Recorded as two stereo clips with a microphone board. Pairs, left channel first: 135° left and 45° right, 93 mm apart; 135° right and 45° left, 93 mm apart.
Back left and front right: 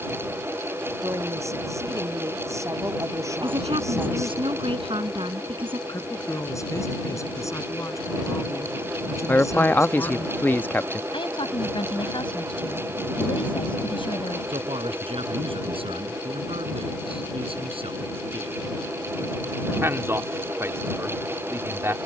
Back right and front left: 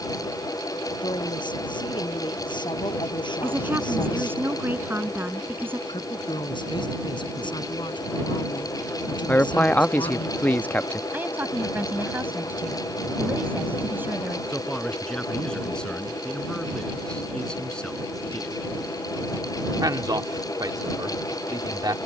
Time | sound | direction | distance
1.0 | a woman speaking | 100° right | ?
3.4 | a woman speaking | 20° right | ?
5.9 | a woman speaking | 170° right | ?
9.3 | a man speaking | straight behind | ?
11.1 | a woman speaking | 115° left | ?
14.5 | a man speaking | 55° right | ?
19.8 | a man speaking | 10° left | ?